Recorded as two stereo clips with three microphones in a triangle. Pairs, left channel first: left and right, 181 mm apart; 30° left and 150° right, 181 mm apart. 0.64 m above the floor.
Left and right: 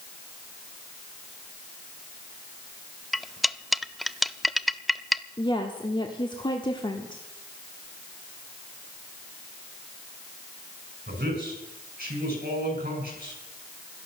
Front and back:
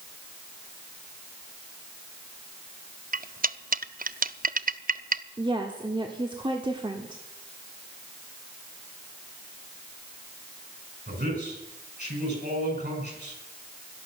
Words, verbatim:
Yes, and yet he's quite different. Of this, she was all unconscious.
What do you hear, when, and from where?
3.1 s cutlery clinking: straight behind, 0.5 m
5.4 s a woman speaking: 150° left, 1.4 m
11.1 s a man speaking: 125° right, 7 m